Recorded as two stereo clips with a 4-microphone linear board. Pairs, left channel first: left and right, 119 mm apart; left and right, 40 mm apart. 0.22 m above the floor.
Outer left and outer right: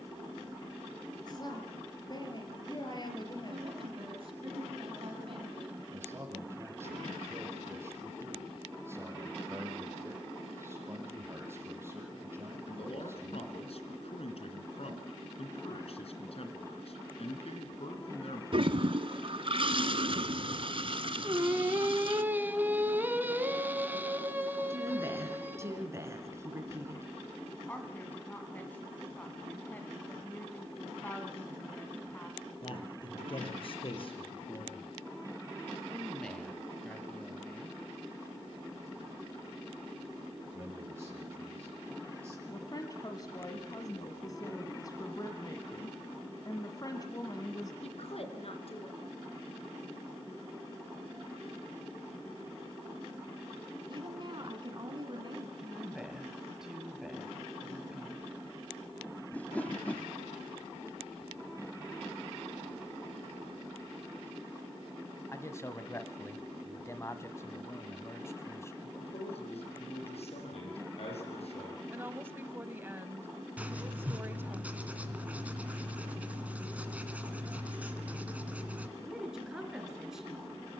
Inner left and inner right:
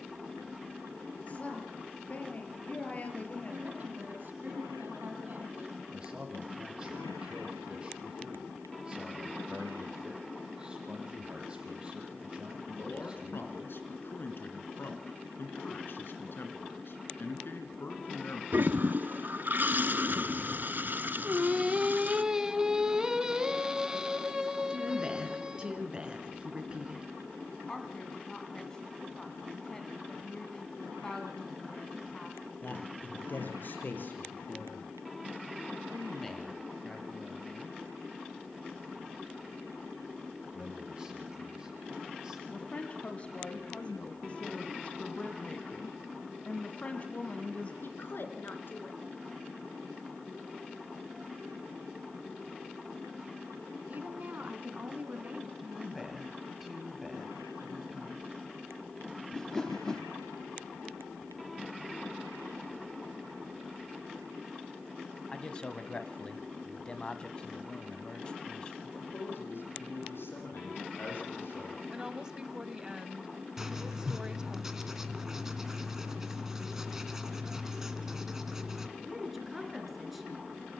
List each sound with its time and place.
1.3 s a woman speaking: 40° left (ahead or behind), 5 m
3.5 s a woman speaking: 50° right (ahead or behind), 8 m
5.9 s a man speaking: 20° right (ahead or behind), 6.5 m
12.7 s a man speaking: 65° left (ahead or behind), 3 m
18.5 s a toilet flushing: 55° right (ahead or behind), 0.7 m
21.2 s singing: 15° right (ahead or behind), 1.6 m
24.7 s a woman speaking: 25° right (ahead or behind), 2.5 m
27.7 s a woman speaking: 15° left (ahead or behind), 1.8 m
32.6 s a man speaking: 50° left (ahead or behind), 4.5 m
35.9 s a man speaking: 5° left (ahead or behind), 3.5 m
40.5 s a man speaking: 20° right (ahead or behind), 5.5 m
42.5 s a woman speaking: 35° left (ahead or behind), 1.5 m
47.8 s a woman speaking: 60° left (ahead or behind), 3.5 m
53.9 s a woman speaking: 45° right (ahead or behind), 2.0 m
55.6 s a woman speaking: 5° right (ahead or behind), 1.5 m
59.3 s a whoosh: 15° left (ahead or behind), 0.6 m
65.3 s a man speaking: 25° left (ahead or behind), 1.3 m
68.8 s a man speaking: 65° left (ahead or behind), 8.5 m
71.9 s a woman speaking: 20° right (ahead or behind), 0.9 m
73.6 s writing: 10° right (ahead or behind), 1.9 m
79.0 s a woman speaking: 5° right (ahead or behind), 4 m